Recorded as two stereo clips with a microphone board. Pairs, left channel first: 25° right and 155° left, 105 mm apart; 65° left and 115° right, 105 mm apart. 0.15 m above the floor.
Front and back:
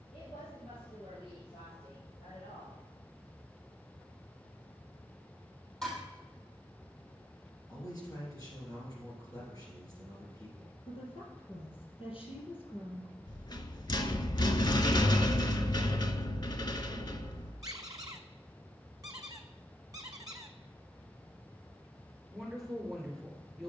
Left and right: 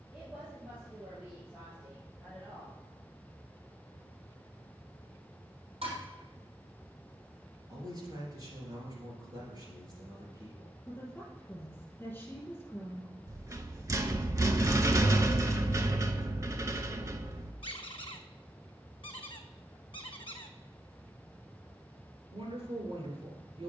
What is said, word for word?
It wasn't muscularly exhausting, not at all. Always trying to show how much more clever she is than other people. The fact was that she was grown. Wonderful, wonderful.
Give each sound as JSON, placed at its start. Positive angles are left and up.
{"t": 0.1, "sound": "a woman speaking", "azimuth_deg": -40, "distance_m": 2.5}
{"t": 5.8, "sound": "dishes clattering", "azimuth_deg": -105, "distance_m": 3.0}
{"t": 7.7, "sound": "a man speaking", "azimuth_deg": -70, "distance_m": 3.5}
{"t": 10.9, "sound": "a woman speaking", "azimuth_deg": -5, "distance_m": 3.5}
{"t": 13.3, "sound": "a rattle", "azimuth_deg": -60, "distance_m": 0.5}
{"t": 17.6, "sound": "a squeak", "azimuth_deg": 105, "distance_m": 0.7}
{"t": 22.3, "sound": "a woman speaking", "azimuth_deg": -110, "distance_m": 2.0}